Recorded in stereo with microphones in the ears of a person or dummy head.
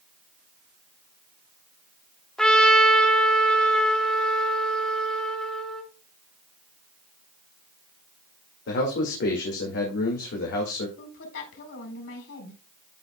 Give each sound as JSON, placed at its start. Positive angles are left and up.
{"t": 2.4, "sound": "a trumpet", "side_deg": 0, "distance_m": 1.5}
{"t": 8.7, "sound": "a man speaking", "side_deg": 55, "distance_m": 2.0}
{"t": 11.0, "sound": "a woman speaking", "side_deg": 75, "distance_m": 3.5}